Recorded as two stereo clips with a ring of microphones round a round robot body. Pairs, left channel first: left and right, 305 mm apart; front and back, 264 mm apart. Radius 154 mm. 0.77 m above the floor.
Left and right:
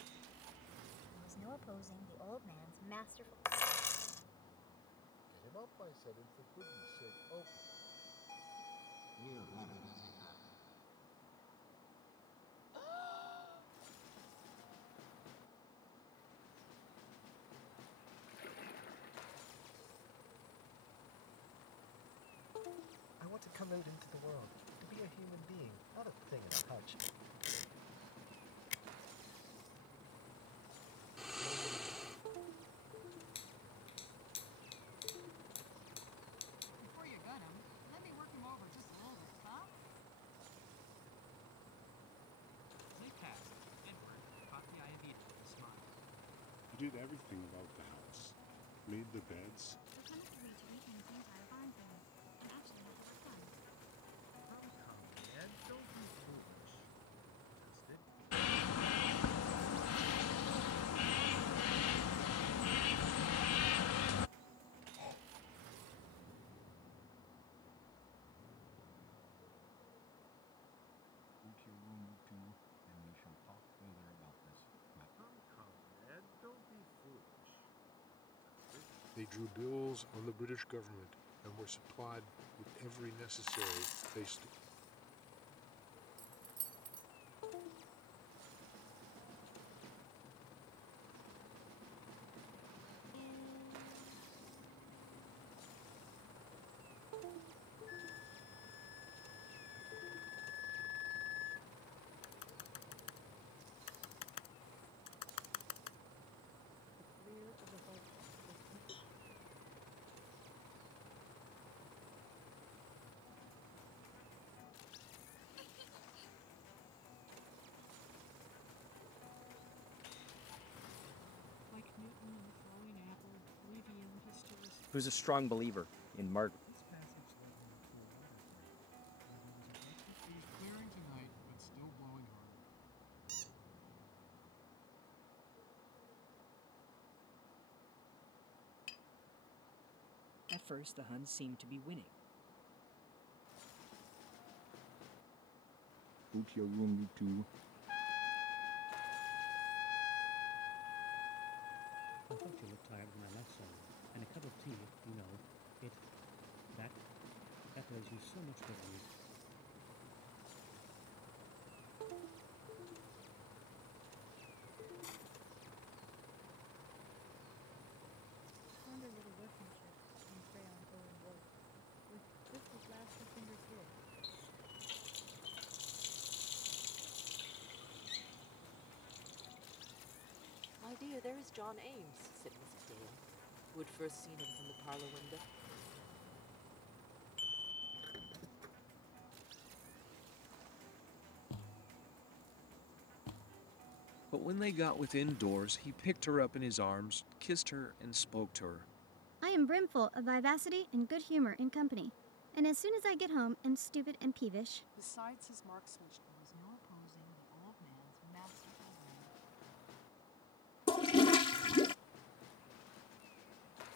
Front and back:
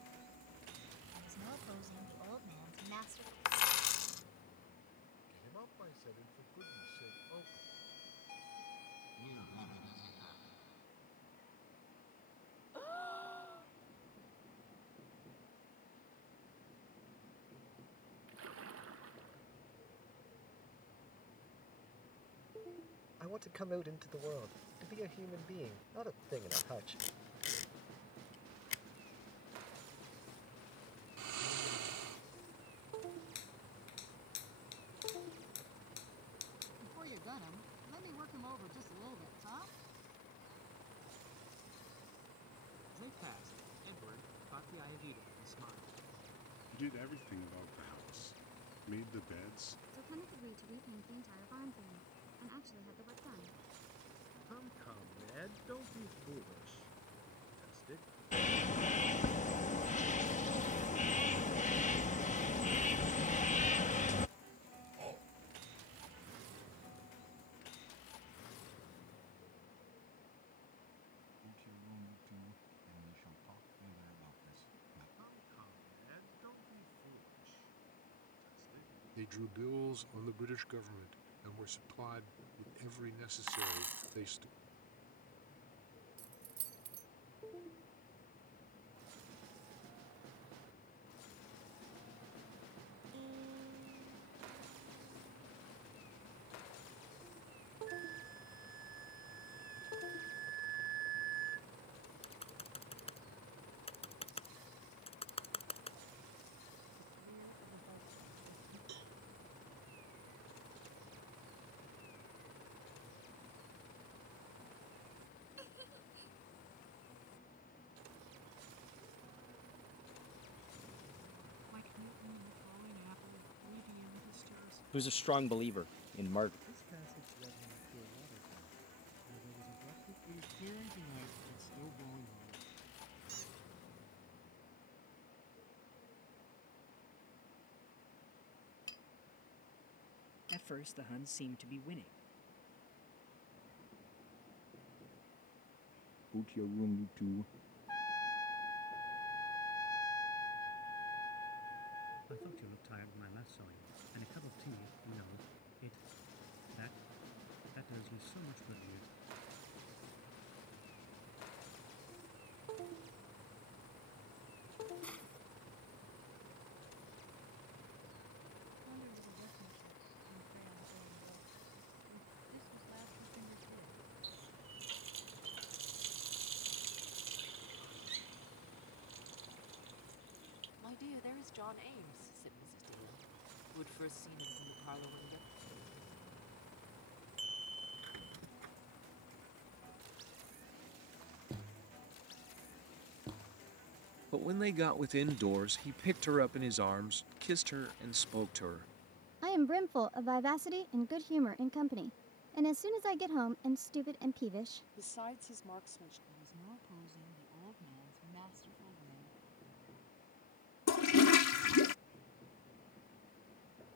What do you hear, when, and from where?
1.1 s a woman speaking: 170° left; by 3.4 s 175° left
3.5 s a dropped coin: 10° left
5.3 s a man speaking: 15° left
6.6 s a doorbell: 10° left
12.7 s a gasp: 85° left
18.3 s a splash: 150° left
23.2 s a man speaking: 95° left
26.5 s tape being pulled: 40° left
31.2 s snoring: straight behind
33.4 s a pop: 20° left
36.8 s a woman speaking: 105° left
42.9 s a man speaking: 105° left
46.7 s a man speaking: 25° left
49.9 s a woman speaking: 105° left
54.5 s a man speaking: 90° left
58.3 s a bird: 60° left
65.0 s breathing: 115° left
71.4 s a man speaking: 175° left
75.2 s a man speaking: 175° right
79.2 s a man speaking: 175° left
83.5 s a dropped coin: 100° left
86.2 s keys jangling: 155° right
93.1 s a guitar: 135° left
97.9 s a flute: 145° left
102.2 s typing on a keyboard: 70° left
107.0 s a woman speaking: 170° right
108.9 s a cowbell: 165° left
115.6 s a giggle: 100° left
121.7 s a woman speaking: 160° left
124.9 s a man speaking: 25° left
126.7 s a man speaking: 100° left
130.2 s a man speaking: 60° left
133.3 s a squeak: 125° right
138.9 s tapping: 75° left
140.5 s a man speaking: 35° right
146.3 s a man speaking: 50° right
147.9 s a trumpet: 80° left
152.3 s a man speaking: 20° left
165.0 s a gunshot: 85° left
168.7 s a woman speaking: 175° right
174.2 s a running tap: 145° left
180.8 s a woman speaking: straight ahead
184.4 s a chime: 150° left
188.0 s a squeak: 170° right
191.5 s a thud: 105° left
194.3 s a man speaking: 140° left
199.4 s a woman speaking: 110° right
204.9 s a woman speaking: 65° left
206.3 s a woman speaking: 110° left
210.9 s a toilet flushing: 15° left